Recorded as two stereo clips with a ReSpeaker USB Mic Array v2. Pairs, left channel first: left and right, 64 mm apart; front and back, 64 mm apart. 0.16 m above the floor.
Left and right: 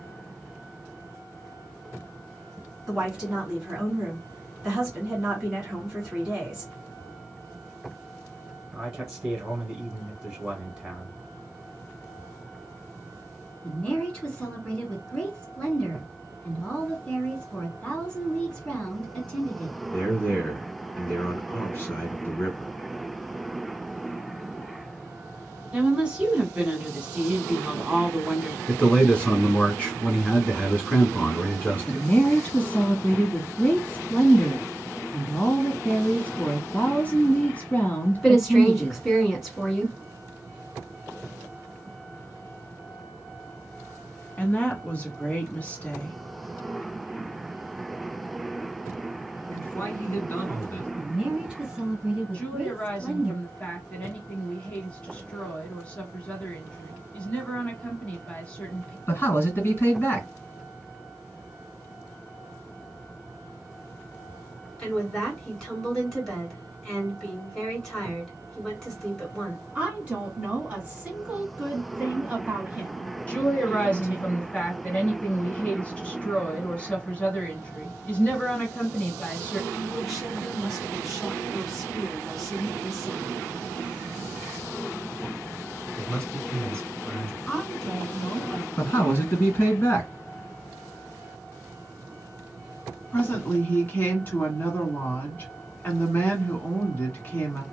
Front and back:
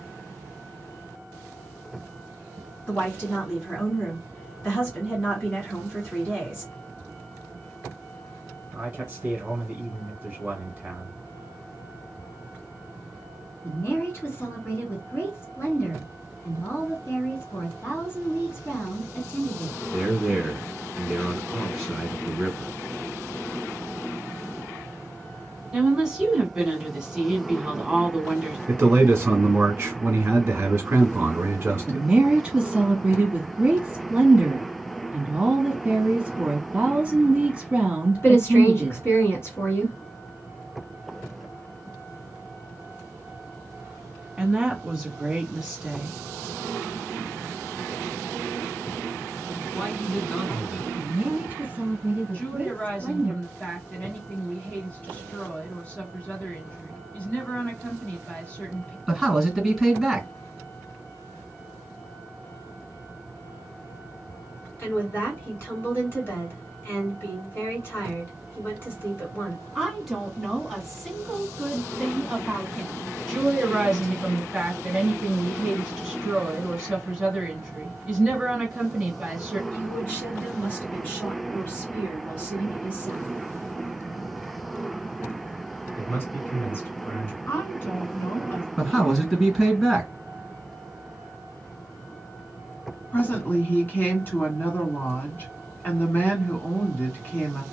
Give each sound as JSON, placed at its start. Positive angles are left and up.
{"t": 2.9, "sound": "a woman speaking", "azimuth_deg": -25, "distance_m": 1.7}
{"t": 8.7, "sound": "a man speaking", "azimuth_deg": -175, "distance_m": 1.6}
{"t": 13.6, "sound": "a woman speaking", "azimuth_deg": 20, "distance_m": 1.9}
{"t": 19.9, "sound": "a man speaking", "azimuth_deg": 90, "distance_m": 1.8}
{"t": 25.7, "sound": "a woman speaking", "azimuth_deg": -125, "distance_m": 1.1}
{"t": 28.7, "sound": "a man speaking", "azimuth_deg": 155, "distance_m": 1.1}
{"t": 31.9, "sound": "a woman speaking", "azimuth_deg": 125, "distance_m": 1.2}
{"t": 38.2, "sound": "a woman speaking", "azimuth_deg": -5, "distance_m": 1.4}
{"t": 44.4, "sound": "a woman speaking", "azimuth_deg": 115, "distance_m": 1.2}
{"t": 49.5, "sound": "a man speaking", "azimuth_deg": 50, "distance_m": 1.9}
{"t": 51.0, "sound": "a woman speaking", "azimuth_deg": -155, "distance_m": 1.6}
{"t": 52.3, "sound": "a woman speaking", "azimuth_deg": 40, "distance_m": 1.1}
{"t": 59.1, "sound": "a man speaking", "azimuth_deg": 85, "distance_m": 2.0}
{"t": 64.8, "sound": "a woman speaking", "azimuth_deg": 15, "distance_m": 1.8}
{"t": 69.8, "sound": "a woman speaking", "azimuth_deg": -95, "distance_m": 1.5}
{"t": 73.3, "sound": "a woman speaking", "azimuth_deg": 110, "distance_m": 1.2}
{"t": 79.7, "sound": "a woman speaking", "azimuth_deg": 5, "distance_m": 1.8}
{"t": 86.0, "sound": "a man speaking", "azimuth_deg": 15, "distance_m": 1.8}
{"t": 87.5, "sound": "a woman speaking", "azimuth_deg": 15, "distance_m": 1.2}
{"t": 88.8, "sound": "a man speaking", "azimuth_deg": 90, "distance_m": 1.9}
{"t": 93.1, "sound": "a woman speaking", "azimuth_deg": 45, "distance_m": 1.5}